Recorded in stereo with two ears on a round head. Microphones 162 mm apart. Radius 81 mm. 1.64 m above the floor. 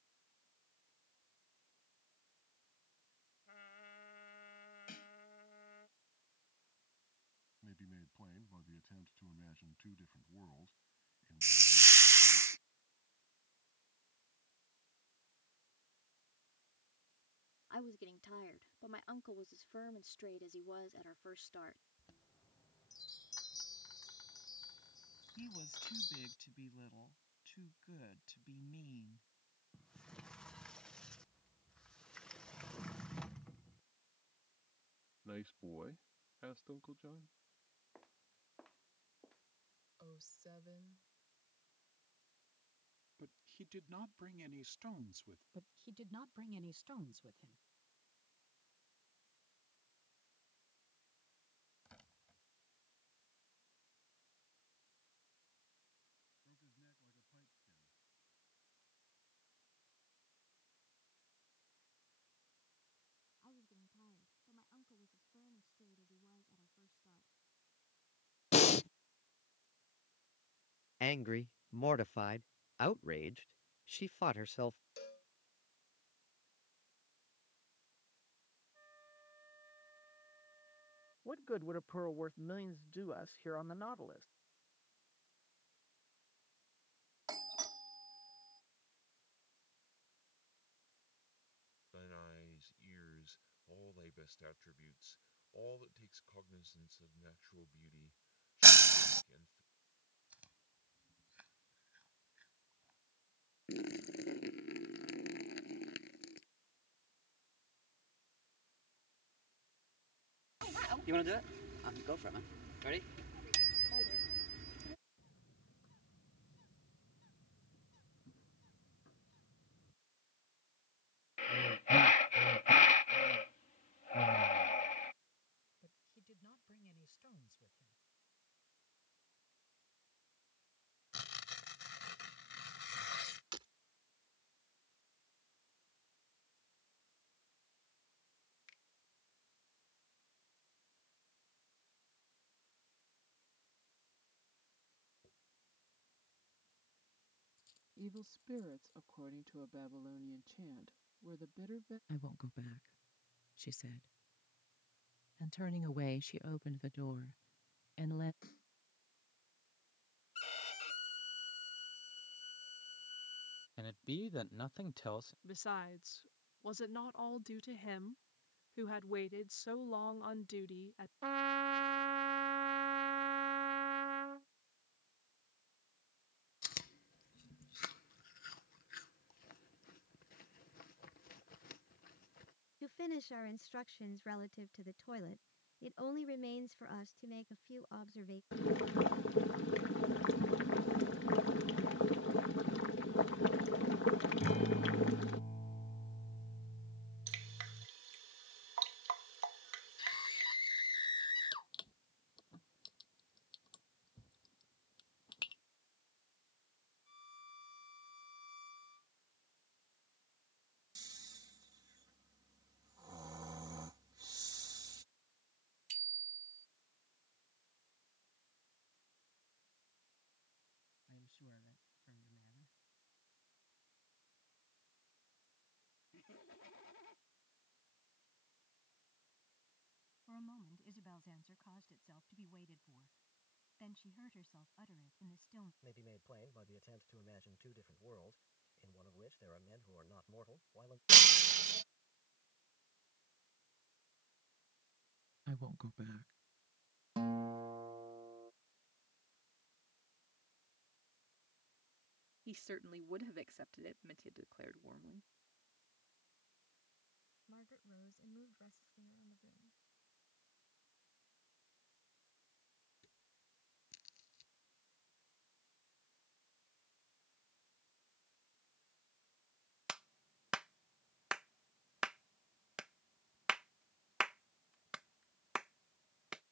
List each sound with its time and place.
3.5 s a trumpet: 50° left (ahead or behind)
4.9 s a snare drum: 50° left (ahead or behind)
7.6 s a man speaking: 10° left (ahead or behind)
11.4 s a hiss: 15° right (ahead or behind)
17.7 s a woman speaking: 70° left (ahead or behind)
22.0 s a chime: 20° left (ahead or behind)
25.4 s a woman speaking: 45° left (ahead or behind)
29.7 s a sliding door: 5° left (ahead or behind)
35.2 s a man speaking: 10° right (ahead or behind)
38.0 s footsteps: centre (ahead or behind); by 39.9 s 5° left (ahead or behind)
40.0 s a woman speaking: 25° right (ahead or behind)
43.2 s a woman speaking: 50° right (ahead or behind)
45.5 s a woman speaking: 30° right (ahead or behind)
51.9 s tearing paper: 5° left (ahead or behind)
56.5 s a man speaking: 70° left (ahead or behind)
63.4 s a woman speaking: 20° left (ahead or behind)
68.5 s breathing: 35° left (ahead or behind)
71.0 s a man speaking: 40° left (ahead or behind)
75.0 s a cowbell: 55° left (ahead or behind)
78.7 s a flute: 15° right (ahead or behind)
81.2 s a man speaking: 10° left (ahead or behind)
87.3 s a doorbell: 25° right (ahead or behind)
91.9 s a man speaking: 65° left (ahead or behind)
98.6 s breaking glass: 15° right (ahead or behind)
100.3 s chewing: 10° right (ahead or behind)
103.7 s a splash: 60° left (ahead or behind)
110.6 s a bicycle bell: 55° right (ahead or behind)
115.2 s a bird: 70° left (ahead or behind)
121.4 s breathing: 40° left (ahead or behind)
125.8 s a woman speaking: 50° left (ahead or behind)
131.1 s tearing paper: 65° left (ahead or behind)
133.5 s breaking glass: 30° right (ahead or behind)
138.7 s a finger snap: 80° left
145.2 s a dropped coin: 50° left (ahead or behind)
148.0 s a woman speaking: 25° right (ahead or behind)
152.1 s a woman speaking: 50° left (ahead or behind)
158.4 s a snare drum: 50° left (ahead or behind)
160.3 s a violin: 40° left (ahead or behind)
163.8 s a man speaking: 25° left (ahead or behind)
165.4 s a woman speaking: 70° left (ahead or behind)
171.2 s a trumpet: 30° right (ahead or behind)
176.6 s chewing: 50° left (ahead or behind)
182.8 s a woman speaking: 60° left (ahead or behind)
188.5 s boiling: 70° left (ahead or behind)
194.4 s a guitar: 40° left (ahead or behind)
197.3 s dripping: 80° right
200.0 s a scream: 25° left (ahead or behind)
201.5 s crushing: 25° left (ahead or behind)
207.1 s a violin: 70° left (ahead or behind)
210.9 s snoring: 25° right (ahead or behind)
215.9 s a bicycle bell: 45° right (ahead or behind)
221.1 s a man speaking: 80° left
226.1 s laughter: 85° left
230.3 s a woman speaking: 5° left (ahead or behind)
235.8 s a man speaking: 15° left (ahead or behind)
241.1 s breaking glass: 45° right (ahead or behind)
245.5 s a woman speaking: 60° right (ahead or behind)
247.2 s a guitar: 30° right (ahead or behind)
252.5 s a woman speaking: 60° right (ahead or behind)
257.5 s a woman speaking: 90° left
263.0 s a crack: 85° left
269.9 s a clap: 5° right (ahead or behind)